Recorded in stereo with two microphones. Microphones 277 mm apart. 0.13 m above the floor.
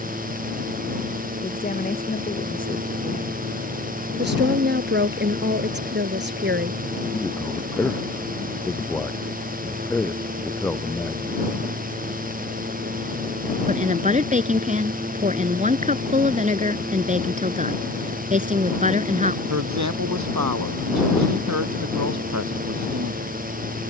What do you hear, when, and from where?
1.4 s a woman speaking: 30° left (ahead or behind)
4.2 s a woman speaking: 40° right (ahead or behind)
7.1 s a man speaking: 5° left (ahead or behind)
13.7 s a woman speaking: 25° right (ahead or behind)
19.5 s a woman speaking: 75° right (ahead or behind)